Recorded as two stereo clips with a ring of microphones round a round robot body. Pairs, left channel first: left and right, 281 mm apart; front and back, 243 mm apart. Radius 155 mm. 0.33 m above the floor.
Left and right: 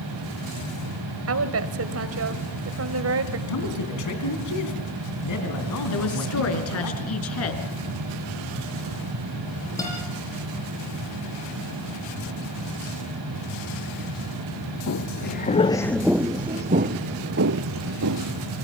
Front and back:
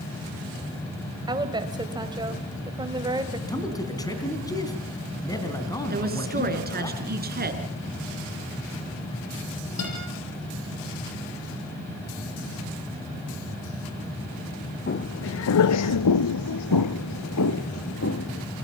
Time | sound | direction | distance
1.3 | a woman speaking | 110° right | 2.5 m
3.5 | a man speaking | 75° left | 4 m
5.9 | a woman speaking | 130° left | 4.5 m
9.8 | a guitar | 10° left | 10 m
14.9 | footsteps | 45° left | 0.9 m